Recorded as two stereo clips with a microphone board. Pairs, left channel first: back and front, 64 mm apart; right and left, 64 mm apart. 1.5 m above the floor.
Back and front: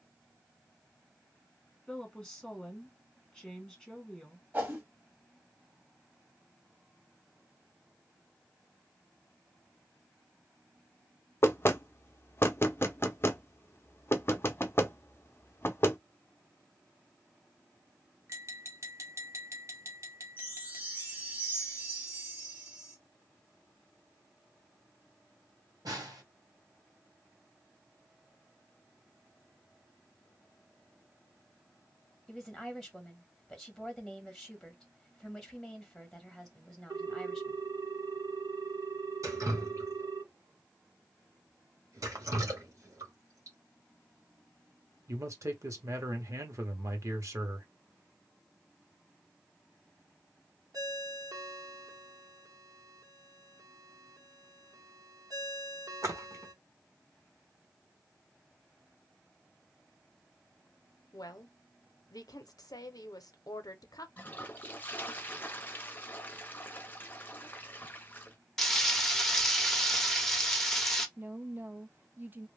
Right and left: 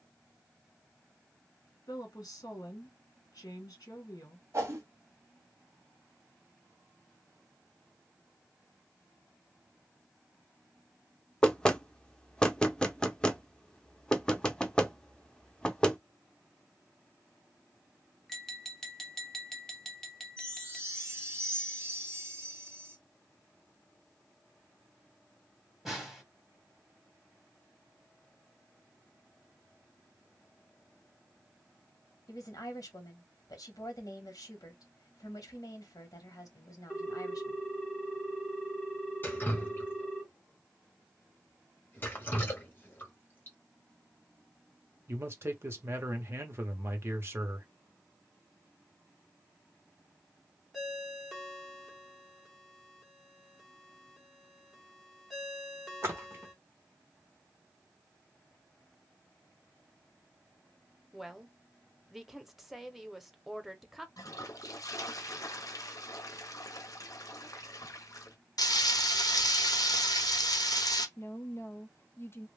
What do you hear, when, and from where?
1.9 s a woman speaking: 90° right, 1.2 m
4.5 s a whoosh: 60° left, 1.2 m
11.4 s knocking: 160° right, 0.5 m
18.3 s tapping: 10° right, 0.7 m
20.4 s a chime: 55° left, 1.8 m
25.9 s a snare drum: 5° left, 1.5 m
32.3 s a woman speaking: 90° right, 1.0 m
36.9 s a ringtone: 15° right, 0.9 m
39.2 s dripping: 30° right, 1.1 m
45.1 s a man speaking: 40° left, 1.0 m
50.7 s a ringtone: straight ahead, 1.3 m
56.0 s a splash: 40° left, 1.1 m
61.1 s a woman speaking: 175° left, 0.7 m
64.2 s a toilet flushing: 115° right, 0.6 m
68.6 s frying: 95° right, 0.7 m
71.2 s a woman speaking: 50° right, 0.6 m